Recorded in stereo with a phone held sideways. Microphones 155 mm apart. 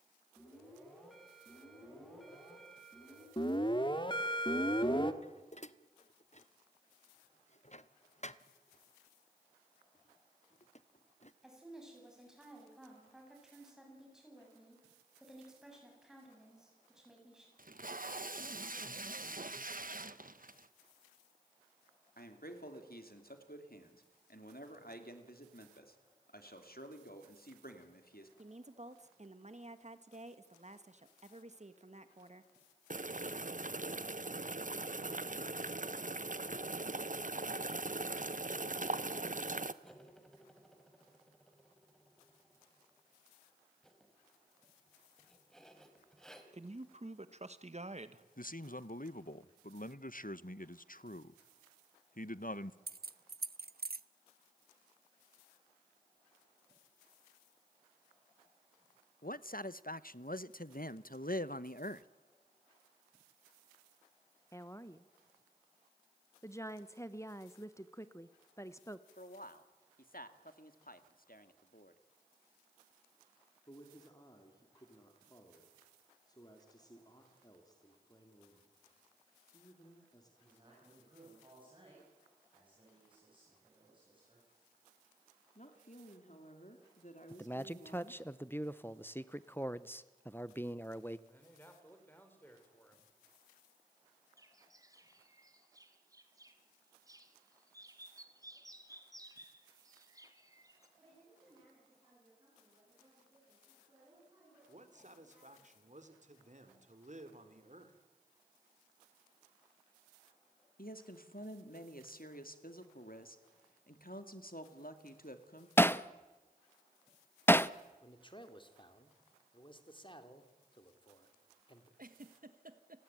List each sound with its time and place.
0.4 s an alarm: centre (ahead or behind), 8 m
3.4 s an alarm: 30° left (ahead or behind), 1.4 m
5.2 s dishes clattering: 50° left (ahead or behind), 0.8 m
11.4 s a woman speaking: 5° right (ahead or behind), 8.5 m
17.6 s tape being pulled: 65° right (ahead or behind), 1.1 m
22.2 s a man speaking: 75° left (ahead or behind), 3 m
28.4 s a woman speaking: 50° right (ahead or behind), 1.5 m
32.9 s boiling: 55° right (ahead or behind), 0.9 m
39.8 s cutlery clinking: 5° left (ahead or behind), 3 m
46.5 s a man speaking: 45° right (ahead or behind), 1.3 m
48.4 s a man speaking: 65° left (ahead or behind), 0.7 m
52.9 s keys jangling: 80° right, 0.6 m
59.2 s a man speaking: 65° left (ahead or behind), 0.7 m
64.5 s a woman speaking: 20° left (ahead or behind), 0.8 m
69.2 s a man speaking: 65° left (ahead or behind), 1.7 m
73.7 s a man speaking: 25° left (ahead or behind), 3 m
80.4 s a man speaking: 35° right (ahead or behind), 8.5 m
85.5 s a woman speaking: 50° left (ahead or behind), 2.5 m
87.3 s a man speaking: 15° left (ahead or behind), 0.7 m
91.3 s a man speaking: 15° left (ahead or behind), 4.5 m
94.4 s a bird: 20° right (ahead or behind), 2 m
101.0 s a woman speaking: 30° right (ahead or behind), 10 m
104.7 s a man speaking: 50° right (ahead or behind), 3 m
110.8 s a woman speaking: 70° left (ahead or behind), 2.0 m
115.8 s hammering: 15° left (ahead or behind), 0.5 m
118.0 s a man speaking: 30° left (ahead or behind), 2.5 m
122.0 s a giggle: 65° right (ahead or behind), 1.3 m